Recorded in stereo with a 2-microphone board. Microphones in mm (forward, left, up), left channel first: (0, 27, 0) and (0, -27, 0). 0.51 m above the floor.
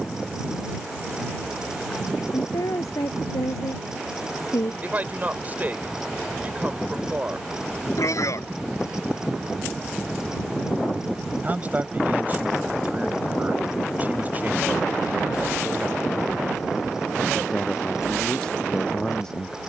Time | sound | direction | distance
2.3 | a woman speaking | 80° left | ?
4.8 | a man speaking | 35° right (ahead or behind) | ?
8.0 | a man speaking | 65° left (ahead or behind) | ?
11.4 | a man speaking | 35° right (ahead or behind) | ?
17.5 | a man speaking | 10° left (ahead or behind) | ?